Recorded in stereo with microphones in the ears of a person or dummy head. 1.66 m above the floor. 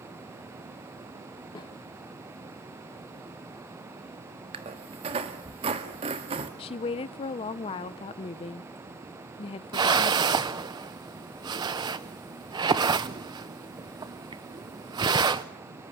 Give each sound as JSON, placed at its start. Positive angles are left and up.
{"t": 1.6, "sound": "a snare drum", "side_deg": 20, "distance_m": 1.3}
{"t": 4.5, "sound": "a squeak", "side_deg": -30, "distance_m": 1.2}
{"t": 6.6, "sound": "a woman speaking", "side_deg": 30, "distance_m": 0.8}
{"t": 9.7, "sound": "a whoosh", "side_deg": -20, "distance_m": 0.6}